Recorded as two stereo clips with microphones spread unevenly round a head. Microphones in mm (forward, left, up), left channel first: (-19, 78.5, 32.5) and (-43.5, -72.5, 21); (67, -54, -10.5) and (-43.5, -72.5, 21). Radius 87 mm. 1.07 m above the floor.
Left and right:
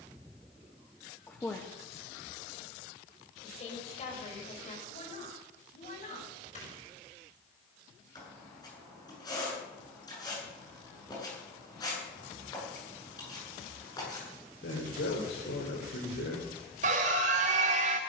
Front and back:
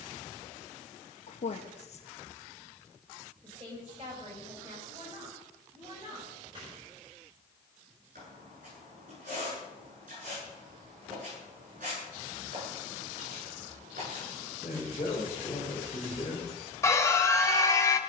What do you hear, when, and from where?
1.3 s a woman speaking: 5° left, 1.4 m
3.4 s a woman speaking: 125° left, 4.5 m
4.9 s a woman speaking: 120° left, 8 m
6.5 s snoring: 120° left, 6.5 m
8.2 s a squeak: 145° left, 8.5 m
14.6 s a man speaking: 75° left, 3.5 m
16.8 s a scream: 55° right, 3 m